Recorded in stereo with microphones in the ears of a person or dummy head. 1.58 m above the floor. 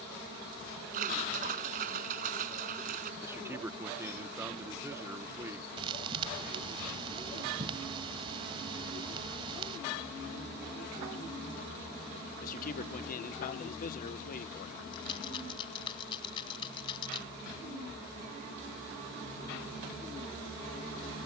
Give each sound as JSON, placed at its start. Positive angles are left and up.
{"t": 0.9, "sound": "a splash", "side_deg": -55}
{"t": 3.2, "sound": "a man speaking", "side_deg": -15}
{"t": 5.8, "sound": "a thud", "side_deg": -30}
{"t": 12.4, "sound": "a man speaking", "side_deg": 50}
{"t": 14.9, "sound": "a rattle", "side_deg": 30}